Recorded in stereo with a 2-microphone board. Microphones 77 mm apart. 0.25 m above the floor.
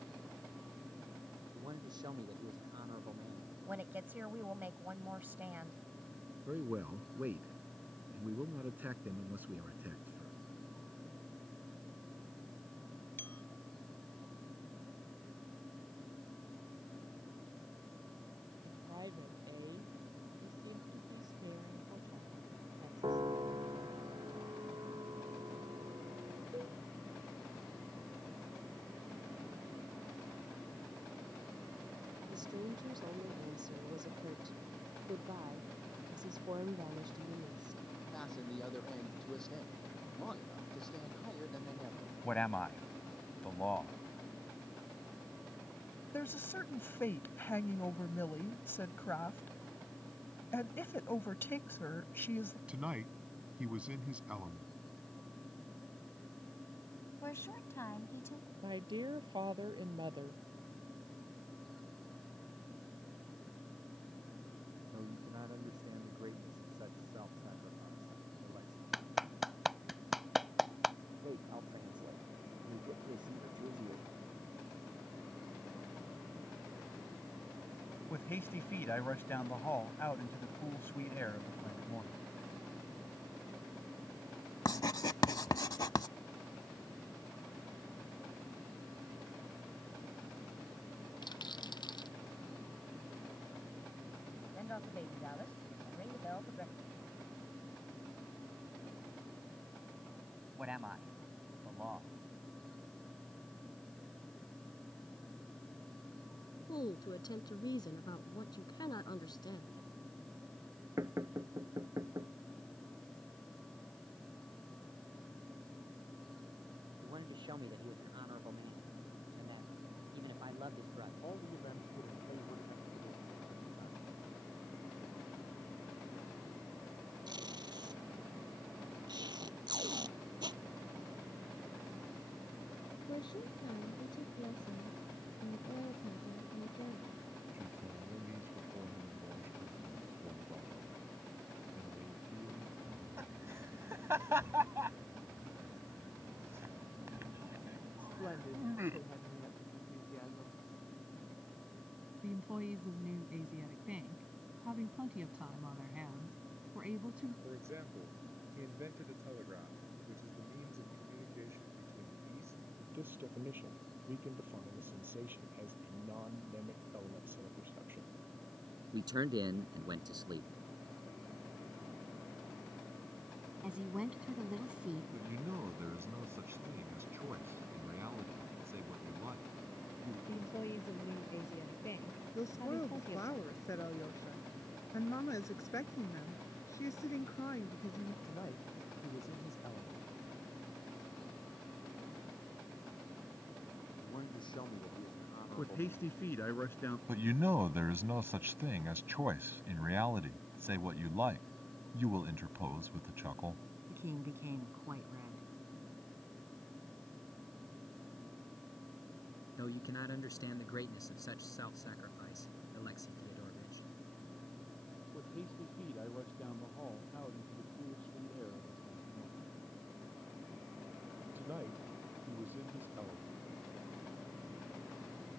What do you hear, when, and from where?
1.6 s a man speaking: 65° right (ahead or behind)
3.7 s a woman speaking: 25° right (ahead or behind)
6.5 s a man speaking: 25° right (ahead or behind)
13.2 s a bell: 25° left (ahead or behind)
18.6 s a woman speaking: 60° right (ahead or behind)
23.0 s a piano: 70° right (ahead or behind)
26.5 s a cowbell: 55° right (ahead or behind)
32.3 s a woman speaking: 65° right (ahead or behind)
38.1 s a man speaking: 5° left (ahead or behind)
42.2 s a man speaking: 15° left (ahead or behind)
46.1 s a woman speaking: 30° left (ahead or behind)
52.7 s a man speaking: 15° right (ahead or behind)
57.2 s a woman speaking: 35° left (ahead or behind)
58.6 s a woman speaking: 75° right (ahead or behind)
64.9 s a man speaking: 60° right (ahead or behind)
68.9 s a clap: centre (ahead or behind)
71.2 s a man speaking: 75° right (ahead or behind)
78.1 s a man speaking: 30° left (ahead or behind)
84.7 s writing: 60° left (ahead or behind)
91.2 s a rattle: 70° left (ahead or behind)
94.5 s a woman speaking: 20° left (ahead or behind)
100.6 s a man speaking: 15° right (ahead or behind)
106.7 s a woman speaking: 65° left (ahead or behind)
111.0 s knocking: 40° right (ahead or behind)
117.0 s a man speaking: 75° right (ahead or behind)
121.2 s a man speaking: 80° left
127.3 s tape being pulled: 70° right (ahead or behind)
133.1 s a woman speaking: 70° left (ahead or behind)
137.5 s a man speaking: 30° right (ahead or behind)
142.9 s laughter: 35° right (ahead or behind)
148.0 s a woman speaking: 20° left (ahead or behind)
152.2 s a woman speaking: 15° right (ahead or behind)
157.4 s a man speaking: 35° right (ahead or behind)
162.8 s a man speaking: 25° right (ahead or behind)
168.9 s a man speaking: 65° right (ahead or behind)
173.6 s a woman speaking: 15° right (ahead or behind)
175.1 s a man speaking: 35° right (ahead or behind)
180.3 s a woman speaking: 35° left (ahead or behind)
182.3 s a woman speaking: 40° left (ahead or behind)
188.2 s a man speaking: 45° left (ahead or behind)
194.0 s a man speaking: 85° left
195.6 s a man speaking: 30° left (ahead or behind)
197.1 s a man speaking: 30° right (ahead or behind)
203.9 s a woman speaking: 35° right (ahead or behind)
209.6 s a man speaking: 50° left (ahead or behind)
215.1 s a man speaking: 15° left (ahead or behind)
221.3 s a man speaking: 25° right (ahead or behind)